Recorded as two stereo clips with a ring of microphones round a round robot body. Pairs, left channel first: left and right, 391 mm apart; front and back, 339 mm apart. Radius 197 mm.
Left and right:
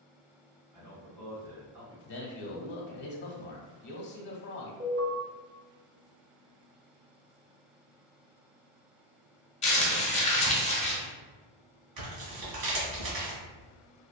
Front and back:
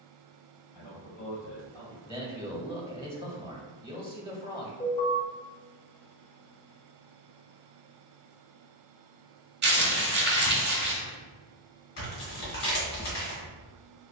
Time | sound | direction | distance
0.7 | a man speaking | 75° right | 1.9 m
2.0 | a man speaking | 120° left | 1.1 m
4.8 | an alarm | 70° right | 1.4 m
9.6 | crumpling | 150° left | 1.0 m
12.0 | tearing paper | 55° right | 1.7 m